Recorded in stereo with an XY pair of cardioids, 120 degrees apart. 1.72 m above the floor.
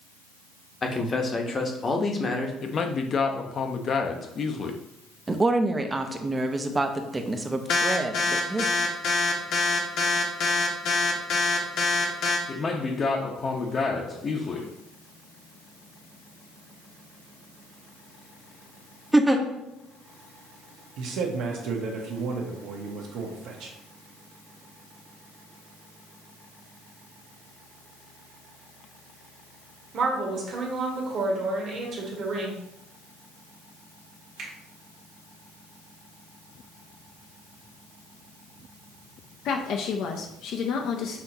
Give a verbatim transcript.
I confess I trust all these matters. It might be got upon the guides easily. An ordinary optic nerve is about the thickness of a bread. It might be got upon the guides easily. He said, Master, that if you wanted the boy, you must go and fetch him. Marvel was coming along the corridor in answer to the ring. Cracked as she was, she did not want to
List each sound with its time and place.
0.8 s a man speaking: 30° left, 0.8 m
2.6 s a man speaking: 40° left, 0.6 m
5.3 s a woman speaking: 20° right, 0.6 m
7.7 s an alarm: 65° left, 1.1 m
12.5 s a man speaking: 35° left, 0.8 m
19.1 s a giggle: 10° right, 0.6 m
21.0 s a man speaking: 70° right, 1.1 m
29.9 s a woman speaking: 55° right, 1.7 m
34.4 s a finger snap: 60° right, 1.8 m
39.5 s a woman speaking: 65° left, 0.5 m